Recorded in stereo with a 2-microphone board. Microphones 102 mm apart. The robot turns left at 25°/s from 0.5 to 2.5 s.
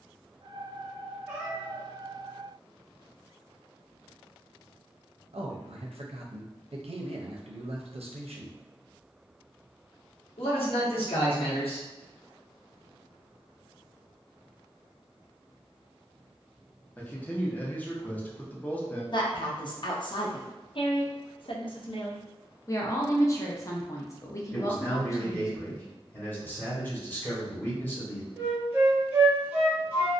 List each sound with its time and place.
1.3 s a cat meowing: 15° right (ahead or behind), 0.9 m; by 1.9 s 25° right (ahead or behind), 0.9 m
5.3 s a man speaking: 75° right (ahead or behind), 0.6 m
10.4 s a man speaking: 65° left (ahead or behind), 0.8 m
17.0 s a man speaking: 15° left (ahead or behind), 0.6 m
19.1 s a woman speaking: 50° left (ahead or behind), 0.6 m
20.8 s a woman speaking: 60° left (ahead or behind), 0.5 m
22.7 s a woman speaking: 30° left (ahead or behind), 0.6 m
24.5 s a man speaking: 20° left (ahead or behind), 1.2 m
28.4 s a flute: 15° right (ahead or behind), 1.0 m